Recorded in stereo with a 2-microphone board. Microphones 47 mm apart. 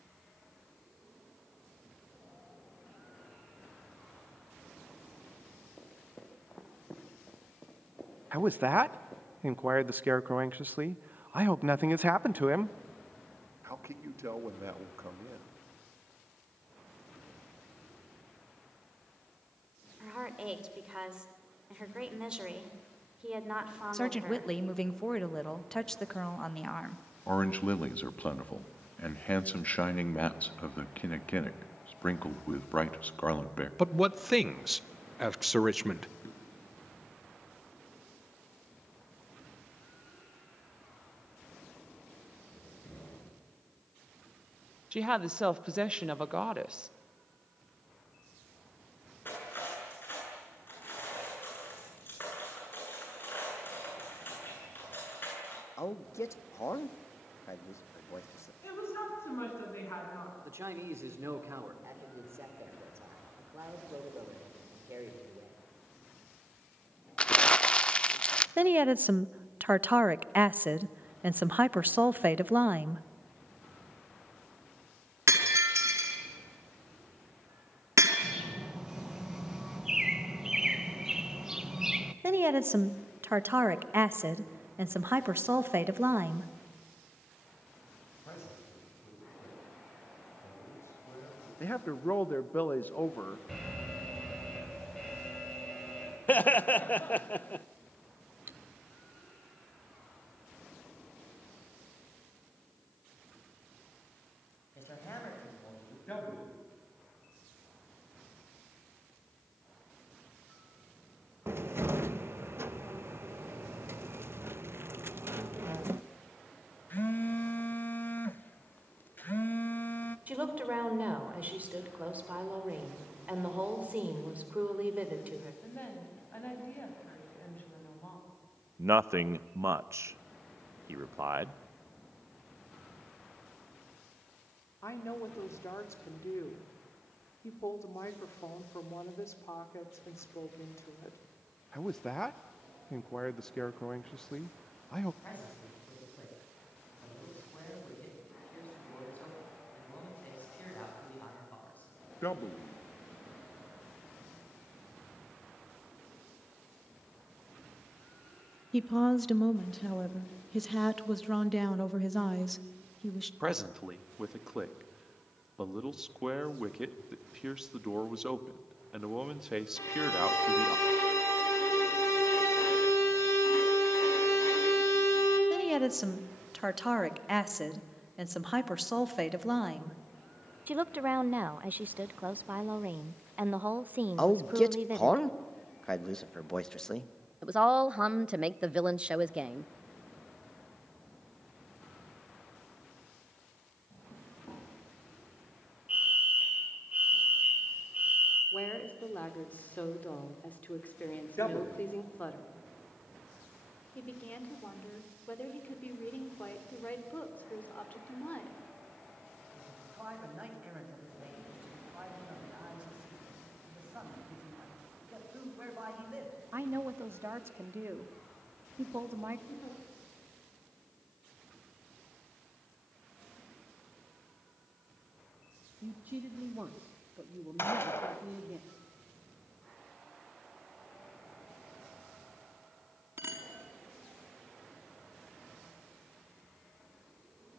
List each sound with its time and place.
5.8 s footsteps: 15° left (ahead or behind), 4 m; by 9.2 s centre (ahead or behind), 2.5 m
8.3 s a man speaking: 40° right (ahead or behind), 0.6 m
13.6 s a man speaking: 70° right (ahead or behind), 1.6 m
20.0 s a woman speaking: 20° right (ahead or behind), 3 m
23.9 s a woman speaking: 10° left (ahead or behind), 1.2 m
27.3 s a man speaking: 30° left (ahead or behind), 1.3 m
33.8 s a man speaking: 5° right (ahead or behind), 0.5 m
36.2 s a drawer: 55° left (ahead or behind), 8 m
42.5 s a cupboard door: 30° left (ahead or behind), 7.5 m
44.9 s a woman speaking: 20° right (ahead or behind), 0.8 m
49.2 s cutlery clinking: 45° left (ahead or behind), 9 m
55.8 s a man speaking: 80° left, 1.2 m
58.6 s a woman speaking: 60° left (ahead or behind), 9 m
60.5 s a man speaking: 70° right (ahead or behind), 3 m
61.8 s a man speaking: 65° right (ahead or behind), 4 m
67.2 s crumpling: 25° left (ahead or behind), 0.6 m
68.6 s a woman speaking: 40° right (ahead or behind), 0.6 m
75.3 s breaking glass: 80° right, 5 m
78.2 s a bird: 10° right (ahead or behind), 1.1 m
82.2 s a woman speaking: 55° right (ahead or behind), 1.3 m
88.2 s a man speaking: 65° left (ahead or behind), 6 m
91.6 s a man speaking: 40° left (ahead or behind), 1.0 m
93.5 s an alarm: 5° left (ahead or behind), 7 m
96.3 s laughter: 35° left (ahead or behind), 0.6 m
98.5 s cutlery clinking: 50° right (ahead or behind), 1.1 m
104.8 s a man speaking: 55° left (ahead or behind), 7.5 m
106.1 s a man speaking: 30° left (ahead or behind), 6.5 m
111.5 s a cupboard door: 55° right (ahead or behind), 0.7 m
116.9 s a phone buzzing: 40° left (ahead or behind), 0.9 m
120.3 s a woman speaking: 35° right (ahead or behind), 4 m
125.6 s a woman speaking: 40° left (ahead or behind), 7 m
128.8 s a man speaking: 75° right (ahead or behind), 0.6 m
134.8 s a woman speaking: 80° left, 2.5 m
141.7 s a man speaking: 10° left (ahead or behind), 0.6 m
145.2 s a man speaking: 35° left (ahead or behind), 9.5 m
152.2 s a man speaking: 65° left (ahead or behind), 1.3 m
158.7 s a woman speaking: 5° left (ahead or behind), 1.4 m
163.4 s a man speaking: 10° right (ahead or behind), 1.3 m
169.8 s a violin: 85° left, 6 m
175.5 s a woman speaking: 5° right (ahead or behind), 1.5 m
180.7 s a woman speaking: 40° right (ahead or behind), 0.6 m
184.2 s a man speaking: 15° left (ahead or behind), 0.9 m
187.4 s a woman speaking: 25° right (ahead or behind), 0.6 m
193.9 s a drawer: 50° left (ahead or behind), 8.5 m
195.9 s a fire alarm: 25° right (ahead or behind), 6.5 m
198.5 s a woman speaking: 35° left (ahead or behind), 2.5 m
201.4 s a man speaking: 75° left (ahead or behind), 3 m
203.9 s a woman speaking: 35° left (ahead or behind), 3.5 m
209.5 s a man speaking: 25° right (ahead or behind), 7.5 m
216.5 s a woman speaking: 55° right (ahead or behind), 1.6 m
219.5 s a giggle: 80° left, 6.5 m
225.8 s a man speaking: 40° right (ahead or behind), 1.5 m
227.6 s a gunshot: 55° left (ahead or behind), 1.7 m
233.2 s a clink: 60° right (ahead or behind), 5 m